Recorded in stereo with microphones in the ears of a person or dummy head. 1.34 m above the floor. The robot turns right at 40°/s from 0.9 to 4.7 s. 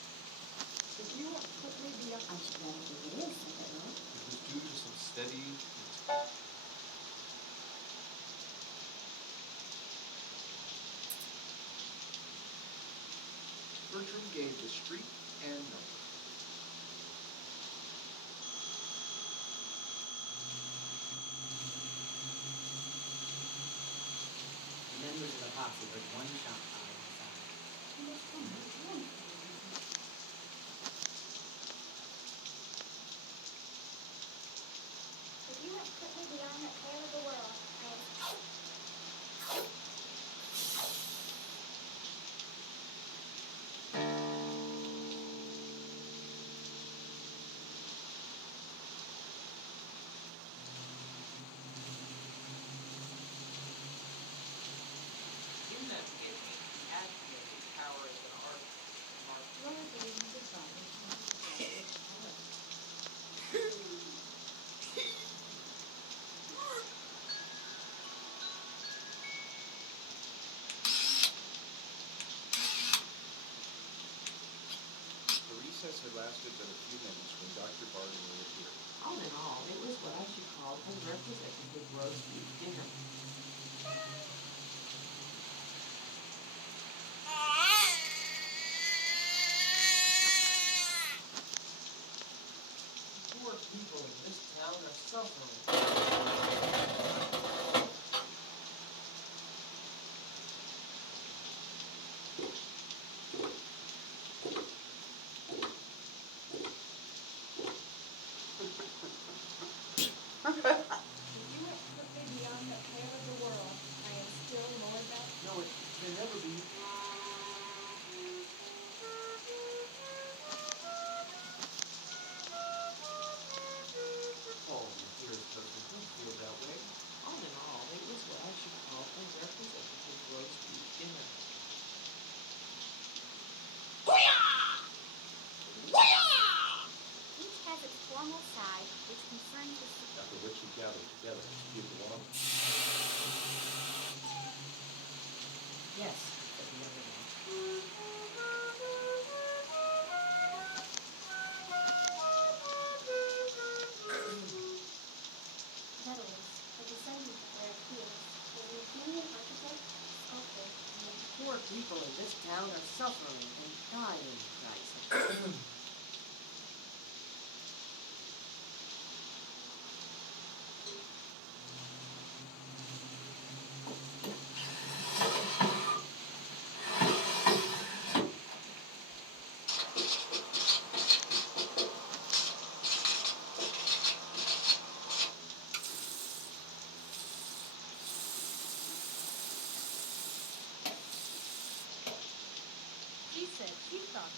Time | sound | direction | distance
1.0 | a woman speaking | 160° right | 0.8 m
2.3 | a woman speaking | 5° left | 2 m
4.1 | a man speaking | 30° right (ahead or behind) | 1.4 m
6.1 | a piano | 30° left (ahead or behind) | 0.5 m
11.1 | scissors | 15° right (ahead or behind) | 1.2 m
13.9 | a man speaking | centre (ahead or behind) | 0.9 m
18.4 | a phone ringing | 75° left (ahead or behind) | 1.5 m
24.9 | a man speaking | 10° right (ahead or behind) | 1.0 m
28.0 | a man speaking | 30° right (ahead or behind) | 1.0 m
35.5 | a woman speaking | 5° right (ahead or behind) | 1.4 m
38.2 | tape being pulled | centre (ahead or behind) | 0.7 m
40.4 | laughter | 15° right (ahead or behind) | 0.7 m
43.9 | a guitar | 75° left (ahead or behind) | 1.7 m
55.7 | a woman speaking | 75° left (ahead or behind) | 1.2 m
59.6 | a woman speaking | 30° left (ahead or behind) | 1.1 m
61.4 | a gasp | 35° right (ahead or behind) | 0.5 m
66.9 | a chime | 5° left (ahead or behind) | 1.1 m
70.7 | a camera shutter | 75° left (ahead or behind) | 0.8 m
75.5 | a man speaking | 25° right (ahead or behind) | 0.7 m
79.0 | a woman speaking | 70° left (ahead or behind) | 1.4 m
83.8 | a cat meowing | 5° right (ahead or behind) | 1.7 m
87.3 | a baby crying | centre (ahead or behind) | 0.5 m
93.1 | a man speaking | 50° left (ahead or behind) | 1.9 m
95.7 | a rattle | 25° left (ahead or behind) | 0.8 m
102.4 | tapping | 30° left (ahead or behind) | 2.5 m
108.6 | laughter | 15° right (ahead or behind) | 0.7 m
110.0 | a clunk | 65° left (ahead or behind) | 0.7 m
111.3 | a woman speaking | 40° left (ahead or behind) | 1.2 m
115.4 | a man speaking | 30° right (ahead or behind) | 0.7 m
116.7 | a violin | 10° right (ahead or behind) | 0.6 m
118.1 | a flute | 45° right (ahead or behind) | 0.7 m
124.6 | a man speaking | 75° left (ahead or behind) | 1.1 m
127.2 | a woman speaking | 45° left (ahead or behind) | 0.7 m
134.1 | a shout | 35° left (ahead or behind) | 0.9 m
137.4 | a woman speaking | 25° right (ahead or behind) | 0.5 m
140.2 | a man speaking | 35° left (ahead or behind) | 2.0 m
142.3 | frying | 30° left (ahead or behind) | 1.8 m
144.2 | a cat meowing | 35° left (ahead or behind) | 1.8 m
145.9 | a man speaking | 10° right (ahead or behind) | 1.4 m
147.5 | a flute | 30° left (ahead or behind) | 0.7 m
154.1 | throat clearing | 50° left (ahead or behind) | 1.6 m
156.0 | a woman speaking | 25° right (ahead or behind) | 0.7 m
161.2 | a man speaking | 60° left (ahead or behind) | 0.7 m
165.1 | throat clearing | 50° left (ahead or behind) | 1.6 m
170.9 | a cowbell | 20° left (ahead or behind) | 1.2 m
173.9 | a drawer | 60° left (ahead or behind) | 2 m
179.7 | writing | 75° left (ahead or behind) | 1.8 m
185.7 | a running tap | 50° right (ahead or behind) | 0.9 m
190.8 | an alarm | 85° left | 0.9 m
193.3 | a woman speaking | 60° right (ahead or behind) | 0.5 m